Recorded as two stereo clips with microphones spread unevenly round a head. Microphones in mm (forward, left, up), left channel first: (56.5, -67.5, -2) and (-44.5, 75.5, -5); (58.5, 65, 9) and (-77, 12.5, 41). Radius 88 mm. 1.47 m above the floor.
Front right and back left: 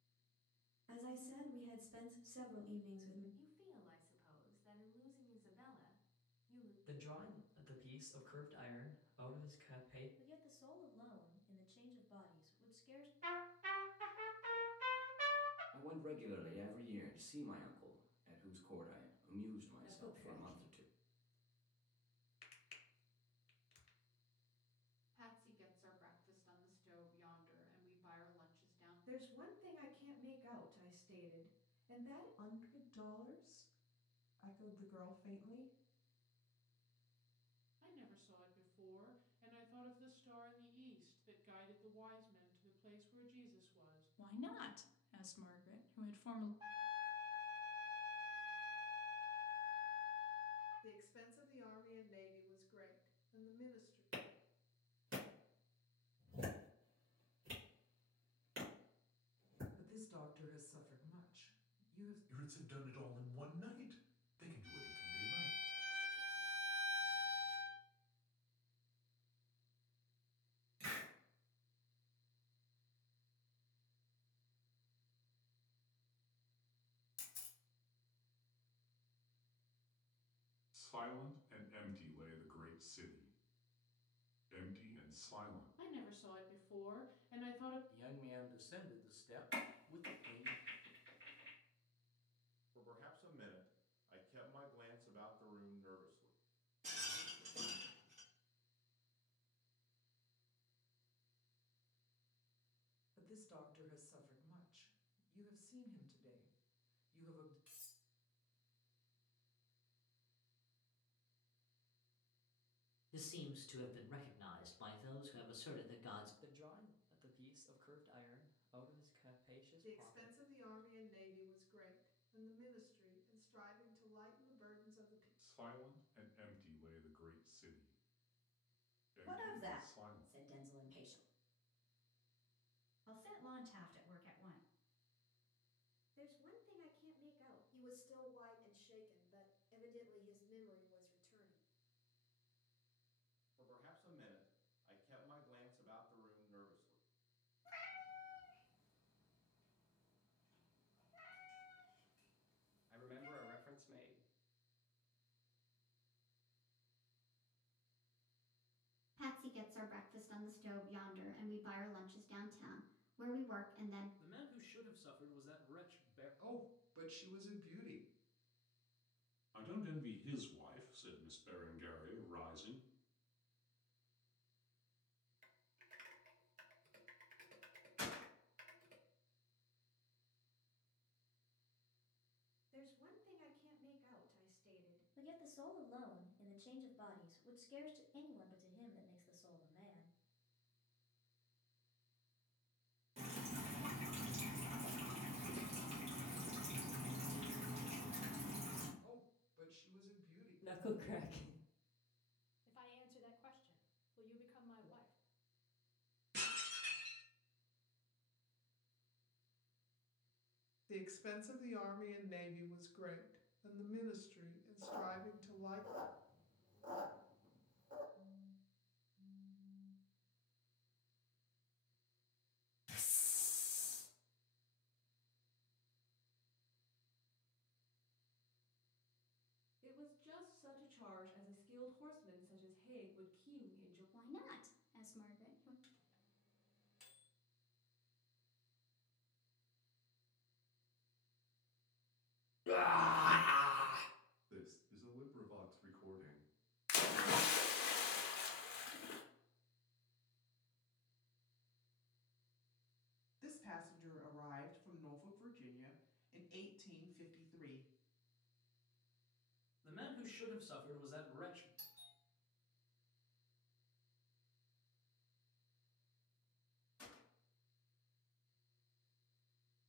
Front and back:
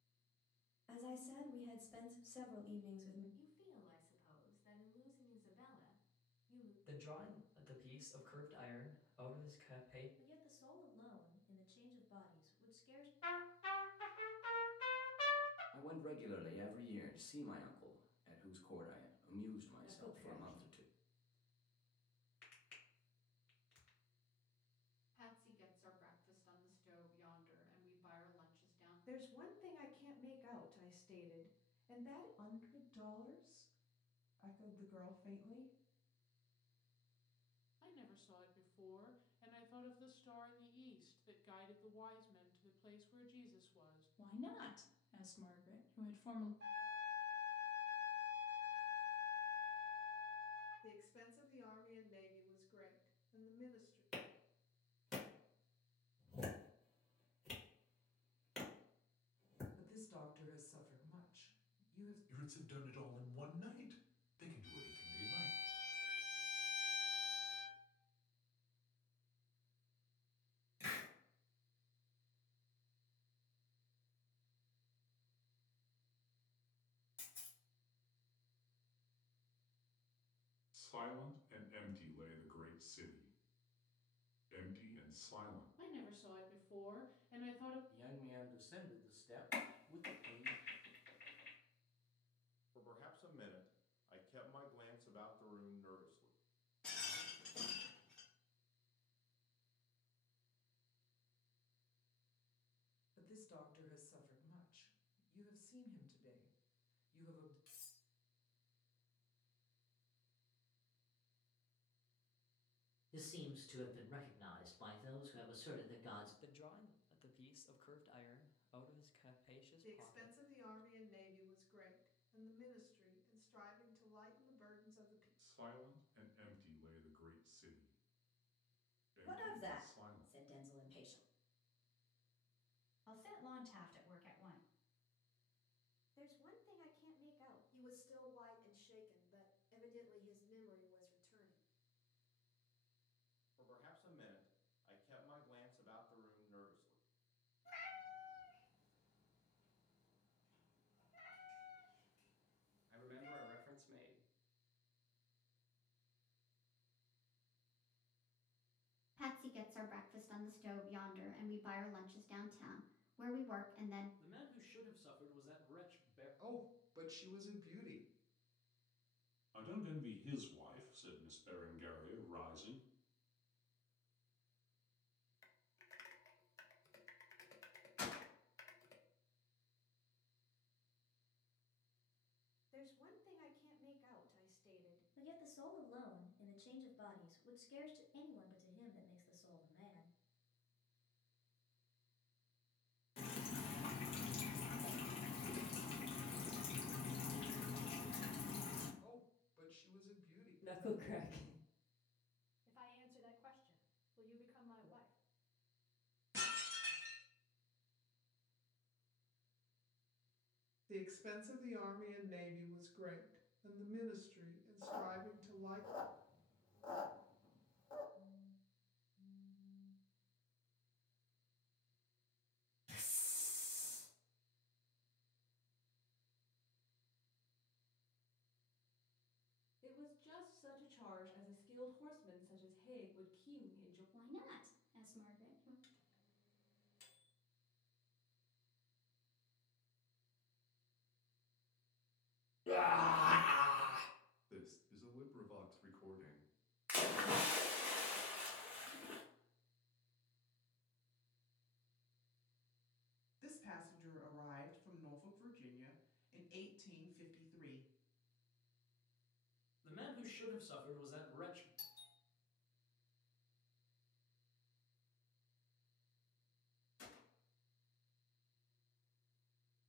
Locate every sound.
0.9 s a woman speaking: 100° left, 1.6 m
3.3 s a woman speaking: 45° left, 1.6 m
6.9 s a man speaking: 105° left, 1.5 m
10.2 s a woman speaking: 35° left, 1.3 m
13.2 s a trumpet: 80° left, 1.1 m
15.7 s a man speaking: 75° left, 1.0 m
19.8 s a crack: 75° right, 1.4 m
25.1 s a woman speaking: 55° left, 1.2 m
29.1 s a woman speaking: 110° left, 0.7 m
32.4 s a woman speaking: 60° right, 1.0 m
37.8 s a woman speaking: 80° left, 0.7 m
44.2 s a woman speaking: 45° right, 0.5 m
46.6 s a trumpet: 165° right, 1.0 m
50.8 s a woman speaking: 25° right, 0.7 m
54.1 s a clap: 110° left, 1.2 m
59.8 s a woman speaking: 95° left, 1.6 m
62.3 s a man speaking: 45° left, 1.3 m
64.6 s a violin: 50° left, 1.8 m
70.8 s a hiss: 130° left, 1.1 m
77.2 s a camera shutter: 65° right, 1.0 m
80.7 s a man speaking: 35° left, 1.4 m
85.8 s a woman speaking: 35° right, 0.5 m
87.9 s a man speaking: 60° right, 0.9 m
89.5 s a crack: 100° left, 1.7 m
92.8 s a man speaking: 80° left, 0.6 m
96.8 s a rattle: 120° left, 0.9 m
103.2 s a woman speaking: 40° left, 1.0 m
107.7 s cutlery clinking: 45° left, 1.8 m
113.1 s a man speaking: 45° right, 0.6 m
116.4 s a man speaking: 60° left, 0.5 m
119.8 s a woman speaking: 105° left, 1.6 m
125.4 s a man speaking: 150° right, 0.7 m
129.2 s a woman speaking: 75° left, 1.4 m
133.1 s a woman speaking: 105° left, 1.7 m
136.2 s a woman speaking: 90° left, 1.1 m
137.7 s a woman speaking: 10° left, 0.7 m
143.6 s a man speaking: 75° left, 1.1 m
147.7 s a cat meowing: 5° right, 0.8 m
152.9 s a man speaking: 150° right, 0.6 m
159.2 s a woman speaking: 120° left, 1.2 m
164.2 s a man speaking: 75° right, 0.7 m
166.4 s a woman speaking: 135° left, 0.8 m
169.5 s a man speaking: 160° left, 1.0 m
175.4 s typing on a keyboard: 85° left, 0.5 m
178.0 s a gunshot: 105° left, 1.6 m
182.7 s a woman speaking: 85° left, 1.3 m
185.2 s a woman speaking: 20° left, 0.6 m
193.2 s dripping: 75° left, 0.7 m
199.0 s a woman speaking: 100° left, 1.5 m
200.6 s a crack: 20° right, 0.5 m
202.7 s a woman speaking: 100° right, 0.5 m
206.3 s dishes clattering: 140° left, 1.2 m
210.9 s a woman speaking: 105° right, 0.6 m
214.8 s a squeak: 85° left, 1.1 m
218.1 s a phone buzzing: 110° left, 1.9 m
222.9 s a hiss: 105° right, 0.6 m
229.8 s a woman speaking: 80° left, 1.2 m
234.1 s a woman speaking: 120° right, 0.5 m
235.8 s a microwave: 40° left, 1.2 m
242.7 s a scream: 30° right, 0.5 m
244.5 s a man speaking: 110° left, 1.2 m
246.9 s a splash: 70° right, 0.5 m
253.4 s a woman speaking: 35° left, 1.2 m
259.8 s a man speaking: 40° left, 1.3 m
261.8 s a doorbell: 80° left, 1.5 m
267.0 s a gunshot: 25° left, 1.4 m